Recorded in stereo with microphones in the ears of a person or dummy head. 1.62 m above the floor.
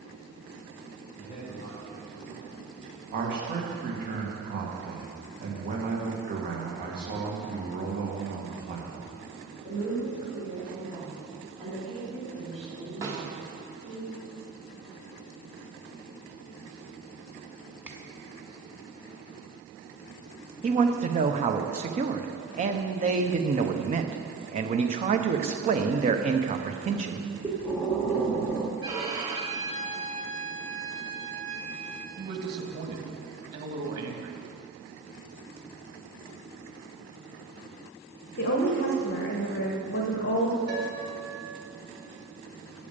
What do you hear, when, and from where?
1.2 s a man speaking: 30° left (ahead or behind), 4 m; by 3.0 s centre (ahead or behind), 3.5 m
3.1 s a man speaking: 45° right (ahead or behind), 1.8 m
9.6 s a woman speaking: 30° right (ahead or behind), 3 m
13.0 s a snare drum: 25° right (ahead or behind), 1.2 m
17.9 s a finger snap: 10° right (ahead or behind), 0.7 m
20.6 s a man speaking: 35° right (ahead or behind), 0.8 m
27.4 s breathing: centre (ahead or behind), 1.1 m
28.8 s a violin: 20° right (ahead or behind), 0.9 m
32.2 s a man speaking: 50° right (ahead or behind), 1.8 m
38.4 s a woman speaking: 55° left (ahead or behind), 1.3 m
40.7 s a guitar: 75° right (ahead or behind), 3 m